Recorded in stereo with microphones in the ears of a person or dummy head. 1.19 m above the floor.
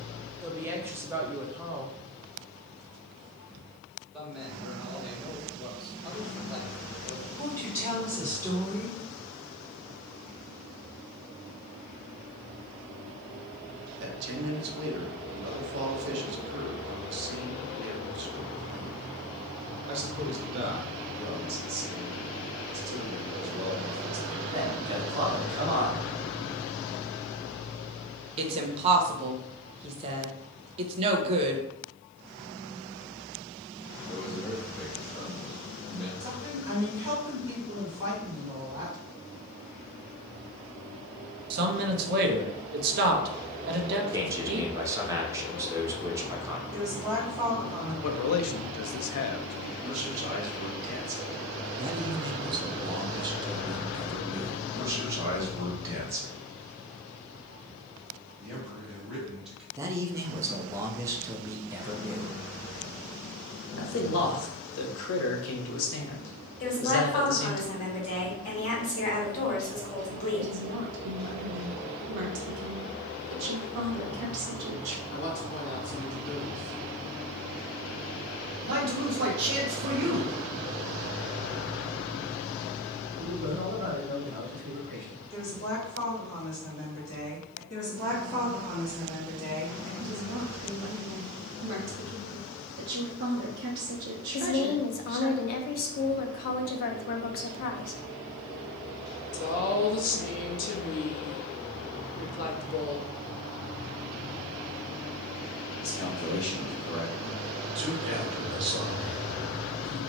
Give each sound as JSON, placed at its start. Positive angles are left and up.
{"t": 0.4, "sound": "a woman speaking", "side_deg": -15, "distance_m": 0.6}
{"t": 4.1, "sound": "a man speaking", "side_deg": 0, "distance_m": 1.8}
{"t": 7.4, "sound": "a woman speaking", "side_deg": 15, "distance_m": 1.7}
{"t": 14.0, "sound": "a man speaking", "side_deg": -60, "distance_m": 1.1}
{"t": 19.9, "sound": "a man speaking", "side_deg": -35, "distance_m": 1.5}
{"t": 24.5, "sound": "a man speaking", "side_deg": -20, "distance_m": 2.0}
{"t": 28.4, "sound": "a woman speaking", "side_deg": -30, "distance_m": 0.7}
{"t": 34.1, "sound": "a man speaking", "side_deg": 0, "distance_m": 1.5}
{"t": 36.2, "sound": "a woman speaking", "side_deg": -20, "distance_m": 2.0}
{"t": 41.5, "sound": "a man speaking", "side_deg": -50, "distance_m": 0.8}
{"t": 44.1, "sound": "a man speaking", "side_deg": -15, "distance_m": 0.8}
{"t": 46.7, "sound": "a woman speaking", "side_deg": -15, "distance_m": 2.0}
{"t": 48.0, "sound": "a man speaking", "side_deg": 85, "distance_m": 0.6}
{"t": 49.8, "sound": "a man speaking", "side_deg": -40, "distance_m": 1.4}
{"t": 51.8, "sound": "a man speaking", "side_deg": -25, "distance_m": 0.5}
{"t": 54.7, "sound": "a man speaking", "side_deg": -15, "distance_m": 1.5}
{"t": 58.4, "sound": "a man speaking", "side_deg": 0, "distance_m": 2.0}
{"t": 59.8, "sound": "a man speaking", "side_deg": -20, "distance_m": 0.7}
{"t": 63.7, "sound": "a man speaking", "side_deg": 80, "distance_m": 1.1}
{"t": 66.6, "sound": "a woman speaking", "side_deg": 45, "distance_m": 1.7}
{"t": 70.4, "sound": "a woman speaking", "side_deg": -85, "distance_m": 0.8}
{"t": 75.1, "sound": "a man speaking", "side_deg": 60, "distance_m": 1.7}
{"t": 78.6, "sound": "a man speaking", "side_deg": -60, "distance_m": 0.7}
{"t": 83.2, "sound": "a man speaking", "side_deg": -30, "distance_m": 1.7}
{"t": 85.3, "sound": "a woman speaking", "side_deg": 45, "distance_m": 2.0}
{"t": 87.7, "sound": "a woman speaking", "side_deg": 20, "distance_m": 1.5}
{"t": 90.0, "sound": "a woman speaking", "side_deg": -50, "distance_m": 1.0}
{"t": 94.3, "sound": "a woman speaking", "side_deg": 45, "distance_m": 0.6}
{"t": 99.3, "sound": "a woman speaking", "side_deg": 40, "distance_m": 0.7}
{"t": 105.8, "sound": "a man speaking", "side_deg": 40, "distance_m": 1.2}
{"t": 107.8, "sound": "a man speaking", "side_deg": -30, "distance_m": 1.5}